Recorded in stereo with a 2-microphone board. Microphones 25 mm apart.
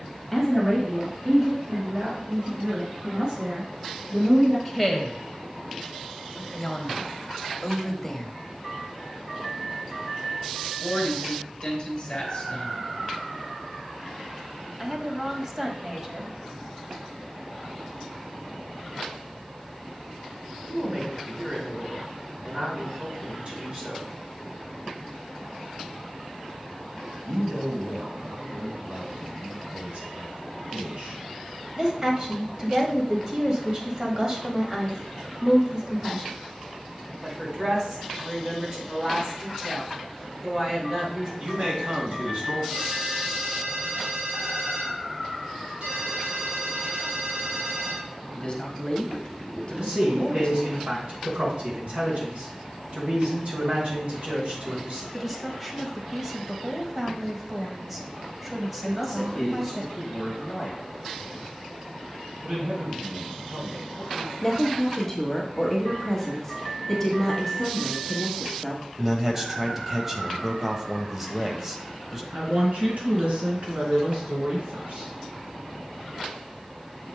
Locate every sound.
0.3 s a woman speaking: centre (ahead or behind), 1.4 m; by 4.5 s 50° right (ahead or behind), 5.5 m
4.7 s a woman speaking: 5° right (ahead or behind), 1.0 m
6.4 s a woman speaking: 10° left (ahead or behind), 0.9 m
10.8 s a man speaking: 30° left (ahead or behind), 1.9 m
14.8 s a woman speaking: 15° right (ahead or behind), 1.0 m
20.7 s a woman speaking: 45° right (ahead or behind), 2 m
27.2 s a man speaking: 50° right (ahead or behind), 2.5 m
31.8 s a woman speaking: 25° right (ahead or behind), 1.5 m
37.2 s a woman speaking: 30° right (ahead or behind), 2.5 m
41.4 s a man speaking: 45° right (ahead or behind), 2 m
42.7 s a ringtone: 40° right (ahead or behind), 3.5 m
48.3 s a man speaking: 35° left (ahead or behind), 1.8 m
49.7 s a man speaking: 50° right (ahead or behind), 2.5 m
55.1 s a woman speaking: 5° right (ahead or behind), 1.2 m
58.8 s a man speaking: 5° right (ahead or behind), 1.2 m
62.4 s a man speaking: 65° right (ahead or behind), 3.5 m
64.4 s a woman speaking: 15° left (ahead or behind), 1.4 m
69.0 s a man speaking: 10° right (ahead or behind), 1.0 m
72.3 s a woman speaking: 55° right (ahead or behind), 3 m